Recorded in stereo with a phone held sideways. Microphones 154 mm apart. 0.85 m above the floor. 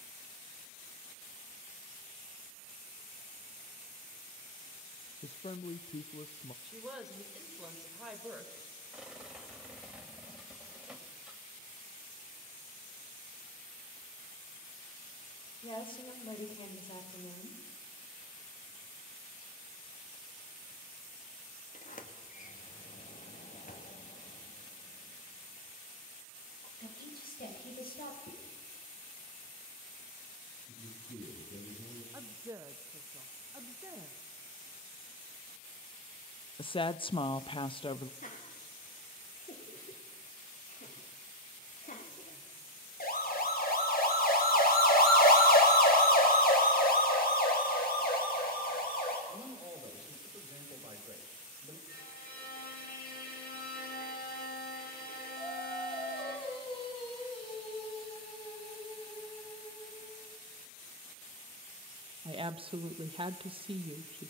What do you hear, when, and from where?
5.2 s a man speaking: 45° left (ahead or behind), 0.5 m
6.6 s a woman speaking: centre (ahead or behind), 3.5 m
8.9 s a rattle: 5° right (ahead or behind), 2.0 m
15.6 s a woman speaking: 35° left (ahead or behind), 3 m
21.7 s a sliding door: 60° left (ahead or behind), 1.6 m
26.8 s a woman speaking: 80° left, 5.5 m
28.3 s a zipper: 65° left (ahead or behind), 8 m
30.7 s a man speaking: 80° left, 9.5 m
32.1 s a woman speaking: 20° right (ahead or behind), 0.8 m
36.6 s a woman speaking: 35° left (ahead or behind), 0.6 m
38.2 s laughter: 60° left (ahead or behind), 2.5 m
43.0 s a siren: 75° left (ahead or behind), 3 m; by 49.2 s 80° left, 6 m
49.3 s a man speaking: 25° right (ahead or behind), 3 m
51.9 s a violin: 85° left, 6 m
55.4 s singing: 35° left (ahead or behind), 6 m
62.2 s a woman speaking: 35° right (ahead or behind), 0.9 m